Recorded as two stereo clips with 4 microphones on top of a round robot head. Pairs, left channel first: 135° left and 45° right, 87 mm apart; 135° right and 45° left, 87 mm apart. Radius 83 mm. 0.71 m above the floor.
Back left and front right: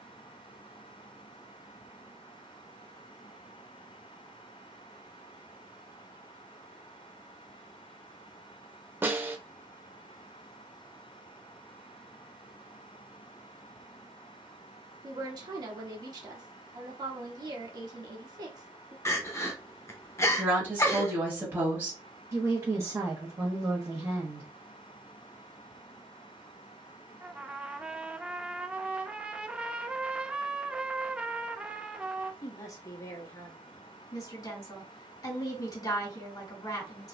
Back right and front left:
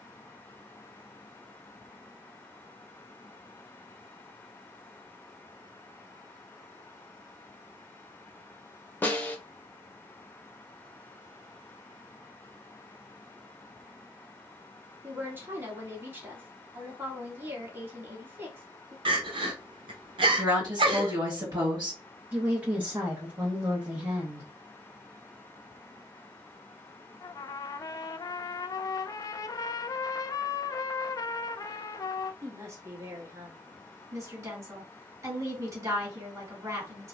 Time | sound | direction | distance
9.0 | a snare drum | 85° right | 1.0 m
15.0 | a woman speaking | 15° right | 1.4 m
19.1 | crying | 75° left | 0.7 m
20.4 | a woman speaking | 15° left | 1.5 m
22.3 | a woman speaking | 15° right | 1.1 m
27.2 | a trumpet | 120° right | 0.5 m
32.4 | a woman speaking | 95° left | 1.4 m
34.1 | a woman speaking | 100° left | 2.5 m